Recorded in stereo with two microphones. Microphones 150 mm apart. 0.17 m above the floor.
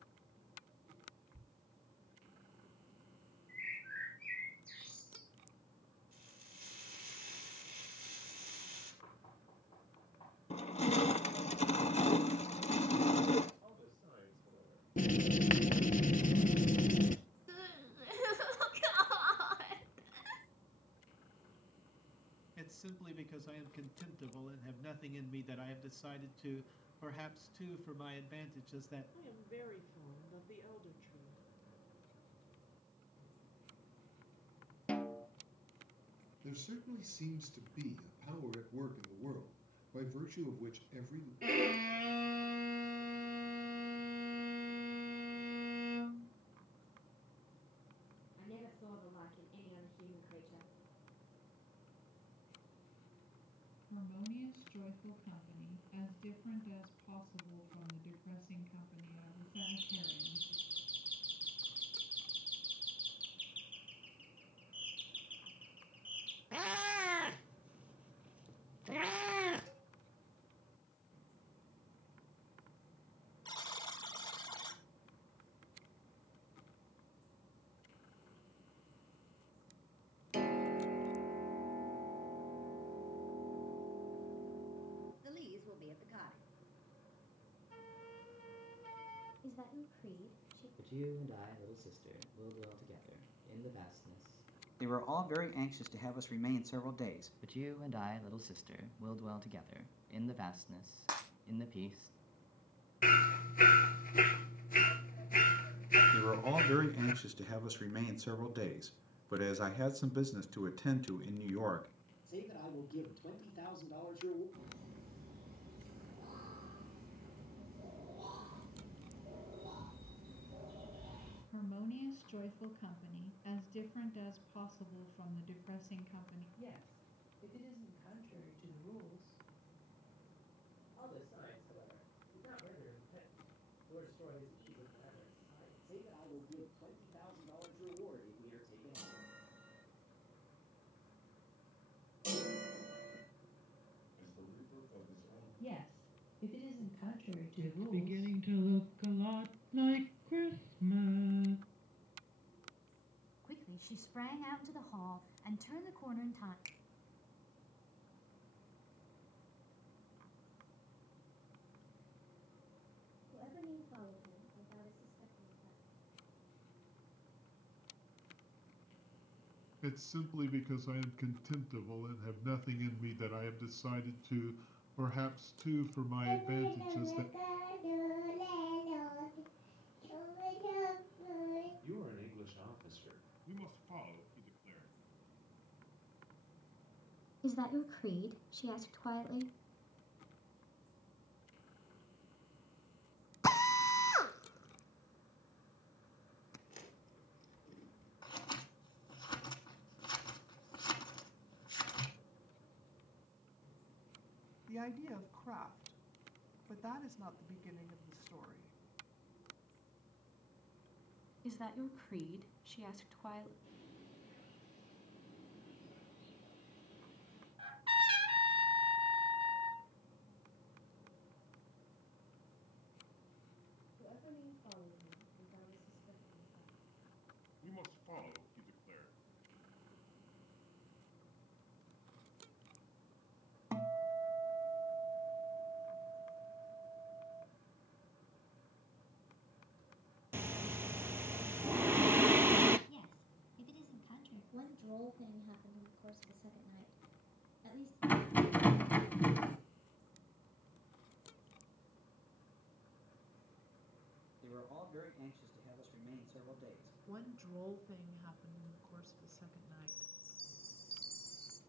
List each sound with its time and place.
1.4 s a thud: 70° right (ahead or behind), 1.0 m
3.5 s a bird: 10° left (ahead or behind), 3 m
6.1 s frying: 70° right (ahead or behind), 4.5 m
9.0 s knocking: 35° left (ahead or behind), 8.5 m
10.5 s crushing: 45° left (ahead or behind), 0.6 m
13.6 s a woman speaking: 55° right (ahead or behind), 7.5 m
15.0 s writing: 55° left (ahead or behind), 0.6 m
17.5 s crying: 15° right (ahead or behind), 1.4 m
22.6 s a man speaking: centre (ahead or behind), 1.2 m
29.1 s a woman speaking: 55° left (ahead or behind), 2.0 m
34.9 s a snare drum: 10° left (ahead or behind), 0.7 m
36.4 s a man speaking: 60° right (ahead or behind), 3.5 m
41.4 s a violin: 65° right (ahead or behind), 3 m
48.4 s a woman speaking: 40° left (ahead or behind), 3 m
53.9 s a woman speaking: 70° left (ahead or behind), 4 m
59.5 s a doorbell: 10° right (ahead or behind), 3 m
66.5 s a cat meowing: 10° right (ahead or behind), 0.9 m
69.7 s a cowbell: 20° right (ahead or behind), 1.7 m
73.5 s a buzzer: 30° left (ahead or behind), 1.2 m
80.3 s a piano: 65° right (ahead or behind), 1.4 m
85.2 s a woman speaking: 60° right (ahead or behind), 2.5 m
87.7 s a flute: 60° left (ahead or behind), 1.3 m
89.4 s a woman speaking: 15° left (ahead or behind), 4.5 m
90.8 s a man speaking: 45° right (ahead or behind), 2 m
94.8 s a man speaking: 20° left (ahead or behind), 1.2 m
97.4 s a man speaking: 10° right (ahead or behind), 1.1 m
101.1 s breaking glass: 60° right (ahead or behind), 4 m
103.0 s hammering: 65° left (ahead or behind), 1.0 m
106.1 s a man speaking: 25° right (ahead or behind), 1.9 m
112.3 s a man speaking: 75° left (ahead or behind), 5.5 m
114.5 s laughter: 65° right (ahead or behind), 4 m
121.5 s a woman speaking: 50° left (ahead or behind), 1.8 m
126.6 s a woman speaking: 15° left (ahead or behind), 7 m
131.0 s a woman speaking: 40° left (ahead or behind), 7.5 m
135.8 s a man speaking: 20° left (ahead or behind), 4.5 m
138.9 s a chime: 10° right (ahead or behind), 1.9 m
142.2 s a chime: 65° right (ahead or behind), 3.5 m
144.2 s a man speaking: 55° left (ahead or behind), 8.5 m
145.6 s a woman speaking: 50° left (ahead or behind), 3.5 m
147.6 s singing: 60° right (ahead or behind), 2 m
153.4 s a woman speaking: 20° left (ahead or behind), 1.6 m
156.7 s a finger snap: 25° right (ahead or behind), 1.0 m
163.3 s a woman speaking: 25° right (ahead or behind), 5 m
169.8 s a man speaking: 20° right (ahead or behind), 1.2 m
176.2 s singing: 40° left (ahead or behind), 6.5 m
181.8 s a man speaking: 60° right (ahead or behind), 6.5 m
183.5 s a man speaking: 50° right (ahead or behind), 2.5 m
187.4 s a woman speaking: 25° left (ahead or behind), 1.6 m
193.4 s a drill: 20° left (ahead or behind), 0.9 m
196.7 s chewing: 55° left (ahead or behind), 2.5 m
198.2 s scissors: 30° left (ahead or behind), 1.2 m
204.7 s a woman speaking: 15° right (ahead or behind), 1.5 m
211.4 s a woman speaking: centre (ahead or behind), 1.5 m
213.6 s a bird: 50° left (ahead or behind), 9.5 m
217.6 s a trumpet: 35° right (ahead or behind), 1.9 m
224.0 s a woman speaking: 50° left (ahead or behind), 9.5 m
227.6 s a man speaking: 60° left (ahead or behind), 2.5 m
233.7 s a guitar: 15° right (ahead or behind), 0.5 m
240.3 s breathing: 15° right (ahead or behind), 0.7 m
242.9 s a woman speaking: 40° left (ahead or behind), 2 m
244.5 s a woman speaking: 75° right (ahead or behind), 5 m
248.0 s a rattle: 10° left (ahead or behind), 1.6 m
254.4 s a man speaking: 40° right (ahead or behind), 6 m
257.1 s a woman speaking: 20° right (ahead or behind), 2 m
259.9 s a chime: 35° left (ahead or behind), 0.8 m